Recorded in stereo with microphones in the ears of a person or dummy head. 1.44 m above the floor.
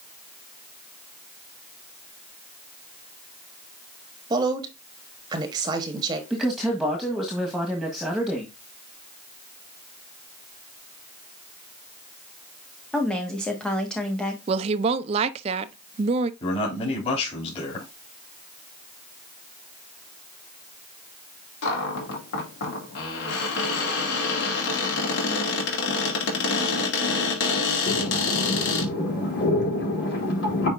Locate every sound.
4.3 s a woman speaking: 25° right (ahead or behind), 1.1 m
6.3 s a man speaking: centre (ahead or behind), 1.5 m
12.9 s a woman speaking: centre (ahead or behind), 1.6 m
14.5 s a woman speaking: 30° right (ahead or behind), 0.7 m
16.4 s a man speaking: 35° left (ahead or behind), 3.5 m
21.6 s a cupboard door: 75° left (ahead or behind), 2.5 m
27.9 s breathing: 80° left, 4 m